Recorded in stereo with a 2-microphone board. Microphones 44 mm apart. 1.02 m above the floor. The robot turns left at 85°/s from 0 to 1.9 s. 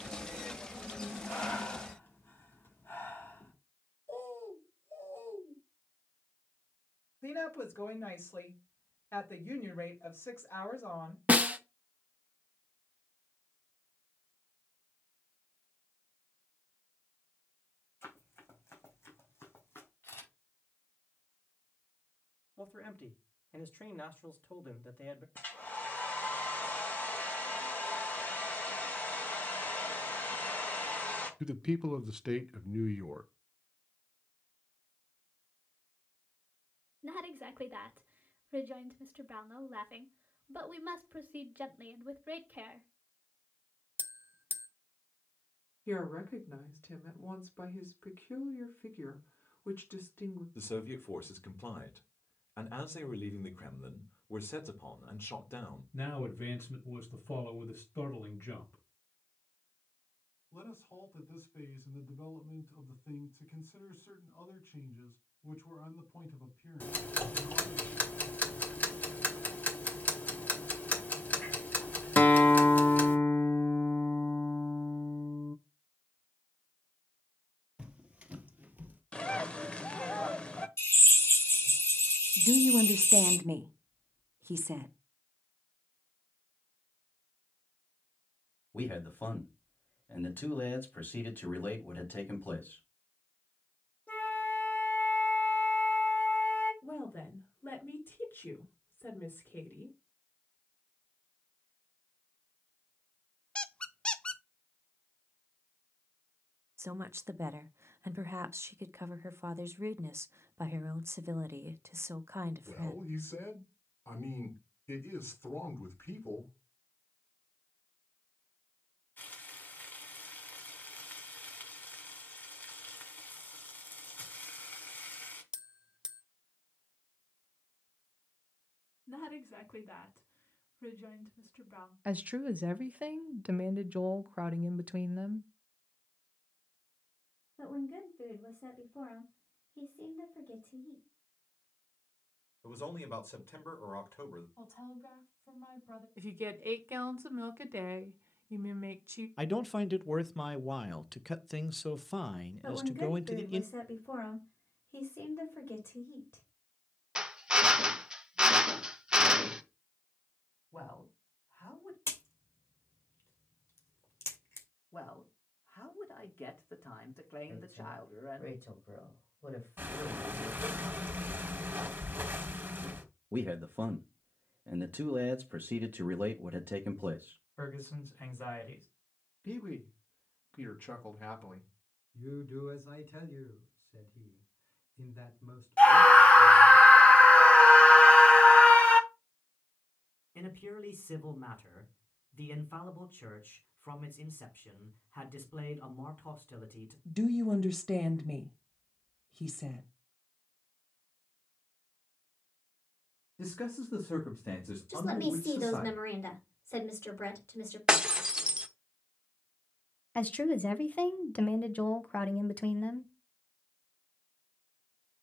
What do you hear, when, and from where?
1.3 s breathing: 60° left (ahead or behind), 3 m; by 3.5 s 65° left (ahead or behind), 3 m
4.1 s a bird: 65° left (ahead or behind), 5 m
7.2 s a woman speaking: 70° left (ahead or behind), 2.5 m
11.3 s a snare drum: 35° right (ahead or behind), 0.8 m
18.0 s running footsteps: 80° left, 4.5 m; by 19.9 s 65° left (ahead or behind), 2.5 m
20.0 s a camera shutter: 75° left (ahead or behind), 5 m
22.6 s a man speaking: 45° left (ahead or behind), 2 m
25.4 s a hair dryer: 45° left (ahead or behind), 1.8 m
31.4 s a man speaking: 15° right (ahead or behind), 0.5 m
37.0 s a woman speaking: 40° right (ahead or behind), 1.6 m
44.0 s a bell: 55° right (ahead or behind), 0.8 m
45.9 s a woman speaking: 60° left (ahead or behind), 2.5 m
50.5 s a man speaking: 65° left (ahead or behind), 1.5 m
55.9 s a man speaking: 85° left, 5.5 m
60.5 s a man speaking: 75° left (ahead or behind), 5 m
66.8 s ticking: 50° left (ahead or behind), 2 m
72.2 s a guitar: 40° left (ahead or behind), 0.5 m
77.8 s footsteps: 20° right (ahead or behind), 1.3 m; by 79.0 s 40° right (ahead or behind), 1.3 m
79.1 s a bird: 30° left (ahead or behind), 0.8 m
80.8 s a drill: 80° left, 4 m
82.4 s a woman speaking: 65° right (ahead or behind), 0.8 m
88.7 s a man speaking: 50° left (ahead or behind), 3 m
94.1 s a flute: 50° left (ahead or behind), 2.0 m
96.8 s a woman speaking: 55° left (ahead or behind), 4 m
103.5 s a squeak: 25° left (ahead or behind), 0.6 m
106.8 s a woman speaking: 75° right (ahead or behind), 0.6 m
112.7 s a man speaking: 75° left (ahead or behind), 6 m
119.2 s frying: 45° left (ahead or behind), 1.4 m
125.5 s a bell: 15° right (ahead or behind), 0.8 m
129.1 s a woman speaking: 65° left (ahead or behind), 2 m
132.1 s a woman speaking: 35° right (ahead or behind), 0.6 m
137.6 s a woman speaking: 60° left (ahead or behind), 2.5 m
142.6 s a man speaking: 85° left, 3.5 m
144.6 s a woman speaking: 85° left, 6.5 m
146.2 s a woman speaking: 65° right (ahead or behind), 1.0 m
149.4 s a man speaking: centre (ahead or behind), 0.6 m
152.6 s a woman speaking: 80° left, 3.5 m
157.2 s a drill: 20° right (ahead or behind), 0.8 m
160.7 s a man speaking: 60° left (ahead or behind), 4 m
162.1 s a crack: 80° left, 2 m
164.9 s a man speaking: 65° left (ahead or behind), 2 m
167.5 s a woman speaking: 80° left, 4.5 m
169.8 s breathing: 45° right (ahead or behind), 1.6 m
173.3 s a man speaking: 50° right (ahead or behind), 0.6 m
177.6 s a man speaking: 65° left (ahead or behind), 5 m
179.4 s a man speaking: 45° left (ahead or behind), 1.9 m
182.1 s a man speaking: 70° left (ahead or behind), 6.5 m
185.8 s a scream: 35° left (ahead or behind), 2 m
190.3 s a man speaking: 55° left (ahead or behind), 3.5 m
197.1 s a woman speaking: 5° left (ahead or behind), 1.0 m
203.4 s a man speaking: 65° left (ahead or behind), 1.7 m
204.9 s a woman speaking: 85° left, 3.5 m
207.9 s breaking glass: 20° right (ahead or behind), 1.0 m
210.2 s a woman speaking: 35° left (ahead or behind), 0.9 m